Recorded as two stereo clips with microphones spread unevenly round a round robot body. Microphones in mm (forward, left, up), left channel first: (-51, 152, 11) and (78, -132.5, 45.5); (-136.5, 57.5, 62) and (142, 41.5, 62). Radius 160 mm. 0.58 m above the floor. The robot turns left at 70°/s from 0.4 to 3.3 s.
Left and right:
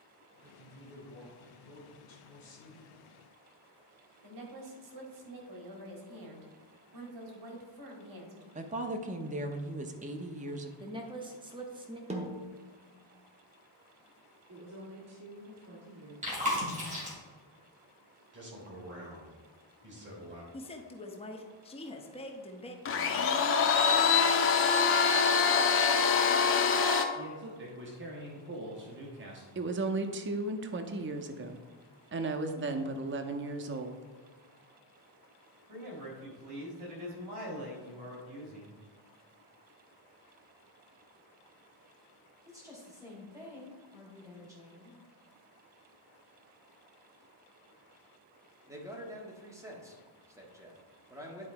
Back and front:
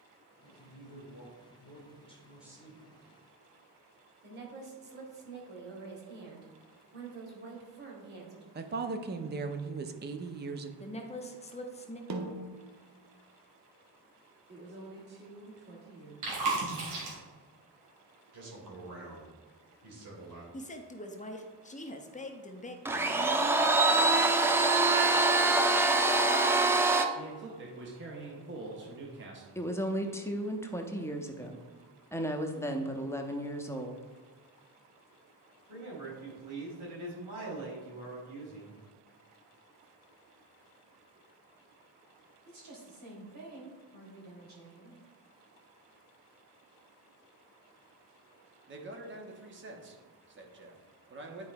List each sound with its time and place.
0.4 s a man speaking: 135° right, 2.5 m; by 2.8 s 55° left, 2.5 m
4.2 s a woman speaking: 50° right, 2.0 m
8.6 s a woman speaking: 5° right, 0.7 m
10.8 s a woman speaking: 140° right, 1.0 m
12.1 s a snare drum: 5° left, 1.1 m
14.5 s a woman speaking: 40° right, 1.6 m
16.2 s chewing: 5° left, 3 m
18.3 s a man speaking: 10° right, 3.5 m
20.5 s a woman speaking: 145° left, 0.8 m
22.9 s a blender: 80° left, 0.8 m
27.1 s a man speaking: 20° right, 1.3 m
29.6 s a woman speaking: 110° right, 0.7 m
35.7 s a man speaking: 35° right, 3.5 m
42.5 s a woman speaking: 15° left, 3 m
48.7 s a man speaking: 20° left, 1.4 m